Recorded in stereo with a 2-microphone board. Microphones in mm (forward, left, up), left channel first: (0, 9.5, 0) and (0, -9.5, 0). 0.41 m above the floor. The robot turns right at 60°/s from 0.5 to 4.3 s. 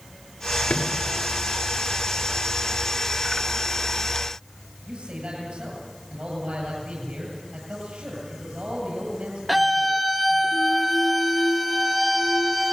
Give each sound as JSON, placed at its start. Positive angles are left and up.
{"t": 0.7, "sound": "a microwave", "side_deg": 50, "distance_m": 5.0}
{"t": 4.9, "sound": "a man speaking", "side_deg": -80, "distance_m": 8.5}
{"t": 9.5, "sound": "a scream", "side_deg": -5, "distance_m": 1.8}